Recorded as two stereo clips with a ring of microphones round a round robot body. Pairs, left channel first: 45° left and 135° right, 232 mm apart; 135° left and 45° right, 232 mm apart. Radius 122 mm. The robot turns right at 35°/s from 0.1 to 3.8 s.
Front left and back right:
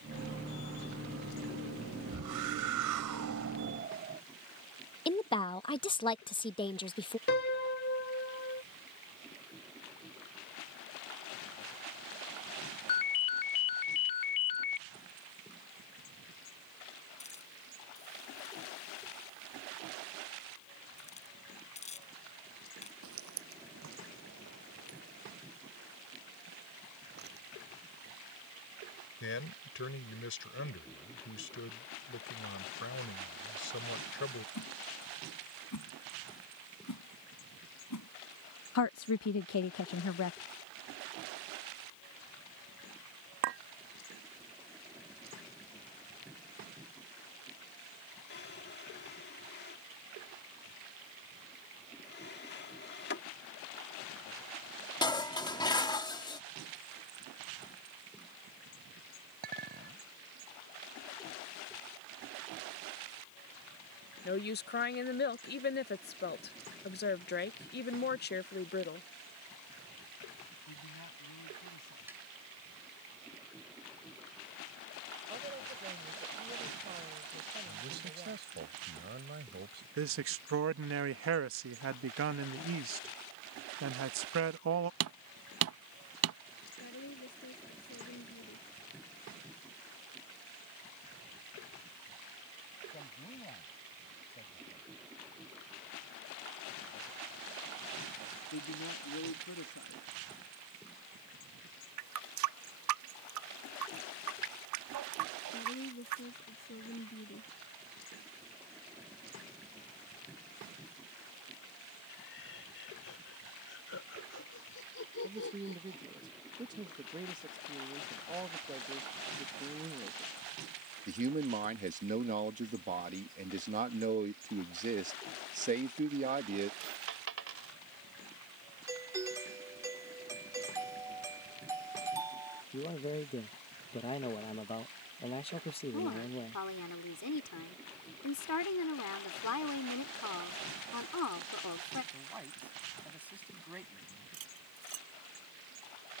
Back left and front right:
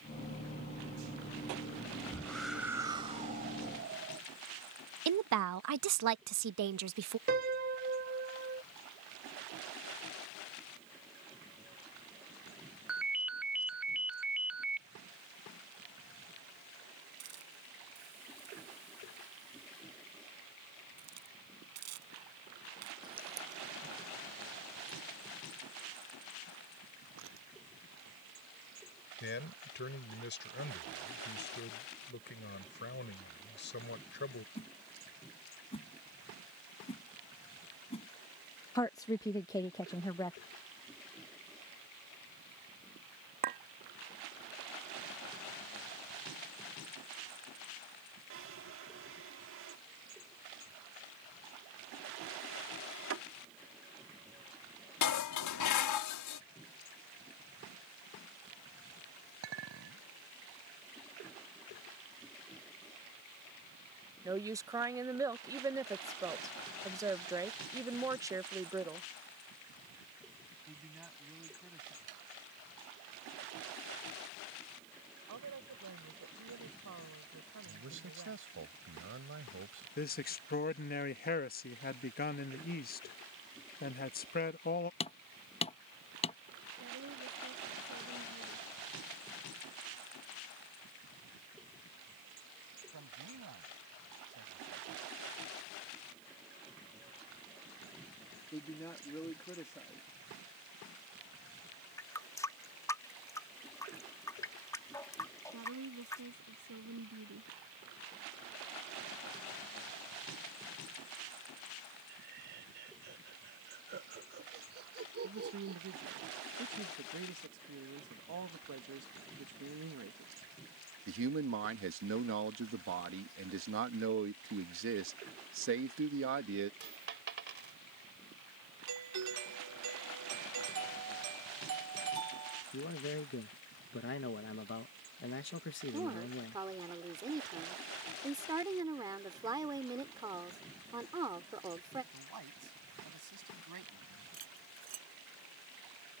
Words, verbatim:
In the bow, I dislike to see dangers before... Then, turning to Mister Underwood, who stood looking on frowningly, somewhat troubled. Hearts, repeated Katie, catching her breath. No use crying in the milk, even if it's spilt, observed Drake, even more cheerfully brittle. I was successful beyond my hopes. This extraordinary heresy had begun in the East, and had spread all... They do not really criticize. Shadowy vistas of sylvan beauty. Of the three individuals, which has the greatest experience of all the pleasures which were enumerated? The human mind has no knowledge of the body and does not know it to exist, save through the idea. You are very good, but I know what I'm about, and I shall proceed in my own way. Pollyanna lose any time, and starting in a round of flyaway minute calls on all the old friends. The lights of assisted greatness.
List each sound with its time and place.
2.1 s a whoosh: 145° right; by 4.2 s 85° right
5.0 s a woman speaking: 25° right
7.3 s a piano: 5° left
12.9 s a ringtone: 40° left
17.2 s a hiss: 20° right
23.0 s footsteps: 115° right; by 28.2 s 85° right
29.2 s a man speaking: 85° left
34.5 s a whoosh: 65° left
38.8 s a woman speaking: 60° left
43.4 s a clink: 100° right
48.3 s a drawer: 5° right
55.0 s dishes clattering: 120° left
59.4 s a clink: 80° right
64.2 s a woman speaking: 25° left
70.7 s a man speaking: 40° left
72.1 s tapping: 55° right
75.3 s a woman speaking: 75° right
77.7 s a man speaking: 85° right
80.0 s a man speaking: 170° right
85.0 s hammering: 160° right
86.8 s a woman speaking: straight ahead
92.9 s a man speaking: 20° right
98.5 s a man speaking: 55° left
102.0 s a running tap: 145° right
105.5 s a woman speaking: 10° right
112.1 s laughter: 5° left
115.2 s a man speaking: 65° right
121.1 s a man speaking: 75° right
126.8 s a dropped coin: 95° right
128.9 s a doorbell: 55° right
132.7 s a man speaking: 110° left
135.9 s a woman speaking: 30° left
142.1 s a man speaking: 50° right
144.3 s cutlery clinking: 100° right